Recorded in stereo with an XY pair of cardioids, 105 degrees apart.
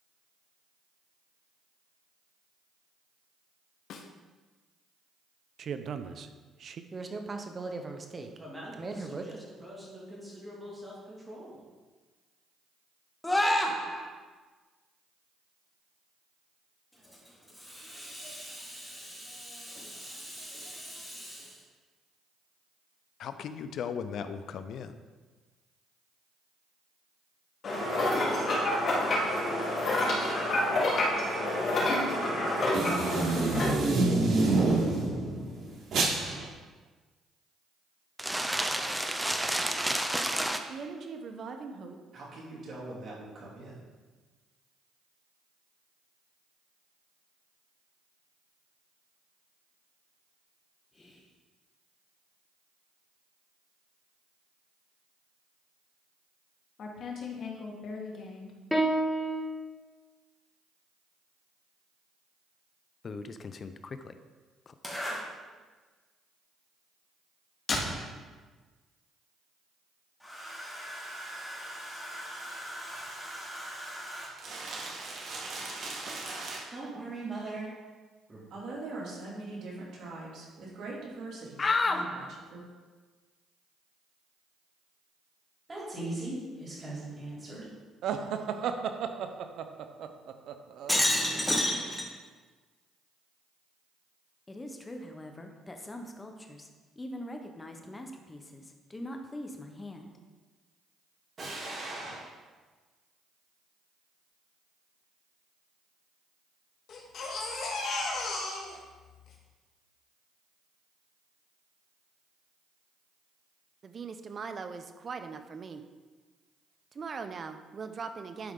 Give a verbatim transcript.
She had done this. She There was no possibility of a mistake. The man Commanders who wrote this. suggest a person of considerable self-control. How can you tell when that will come in? The energy of reviving hope. How can you tell when that will come in? Our panting ankle barely gained. Food is consumed quickly. Don't worry, Mother. Although there are so many different tribes with great diversity, that's easy, his cousin answered. It is true, however, that some sculptures, even recognized masterpieces, do not please my hand. The Venus de Milo is quite enough for me. Tomorrow now, we'll drop in again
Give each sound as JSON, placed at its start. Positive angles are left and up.
{"t": 3.9, "sound": "a snare drum", "azimuth_deg": 70, "distance_m": 0.8}
{"t": 5.6, "sound": "a man speaking", "azimuth_deg": -50, "distance_m": 0.7}
{"t": 6.9, "sound": "a man speaking", "azimuth_deg": -25, "distance_m": 1.0}
{"t": 8.4, "sound": "a man speaking", "azimuth_deg": -10, "distance_m": 2.5}
{"t": 13.2, "sound": "a scream", "azimuth_deg": 15, "distance_m": 1.5}
{"t": 16.9, "sound": "a hiss", "azimuth_deg": 5, "distance_m": 3.0}
{"t": 23.2, "sound": "a man speaking", "azimuth_deg": 70, "distance_m": 0.5}
{"t": 27.6, "sound": "dishes clattering", "azimuth_deg": 50, "distance_m": 4.0}
{"t": 32.7, "sound": "tape being pulled", "azimuth_deg": -60, "distance_m": 2.5}
{"t": 38.2, "sound": "crumpling", "azimuth_deg": 0, "distance_m": 0.6}
{"t": 40.7, "sound": "a woman speaking", "azimuth_deg": -50, "distance_m": 1.1}
{"t": 42.1, "sound": "a man speaking", "azimuth_deg": -40, "distance_m": 3.0}
{"t": 50.9, "sound": "whispering", "azimuth_deg": 25, "distance_m": 1.3}
{"t": 56.8, "sound": "a woman speaking", "azimuth_deg": 55, "distance_m": 1.8}
{"t": 58.7, "sound": "a piano", "azimuth_deg": 10, "distance_m": 1.3}
{"t": 63.0, "sound": "a man speaking", "azimuth_deg": 45, "distance_m": 0.6}
{"t": 64.8, "sound": "a zipper", "azimuth_deg": 10, "distance_m": 2.5}
{"t": 67.7, "sound": "a door slam", "azimuth_deg": 50, "distance_m": 1.9}
{"t": 70.2, "sound": "a hair dryer", "azimuth_deg": 0, "distance_m": 2.5}
{"t": 74.4, "sound": "crumpling", "azimuth_deg": -45, "distance_m": 1.9}
{"t": 76.7, "sound": "a man speaking", "azimuth_deg": -20, "distance_m": 2.5}
{"t": 78.5, "sound": "a woman speaking", "azimuth_deg": -60, "distance_m": 3.0}
{"t": 81.6, "sound": "a shout", "azimuth_deg": 35, "distance_m": 0.7}
{"t": 85.7, "sound": "a woman speaking", "azimuth_deg": -20, "distance_m": 4.0}
{"t": 88.0, "sound": "laughter", "azimuth_deg": -65, "distance_m": 0.8}
{"t": 90.9, "sound": "a rattle", "azimuth_deg": 10, "distance_m": 1.2}
{"t": 94.5, "sound": "a woman speaking", "azimuth_deg": 25, "distance_m": 1.1}
{"t": 101.4, "sound": "an explosion", "azimuth_deg": -40, "distance_m": 3.5}
{"t": 106.9, "sound": "a baby crying", "azimuth_deg": 65, "distance_m": 1.7}
{"t": 113.8, "sound": "a woman speaking", "azimuth_deg": -35, "distance_m": 0.7}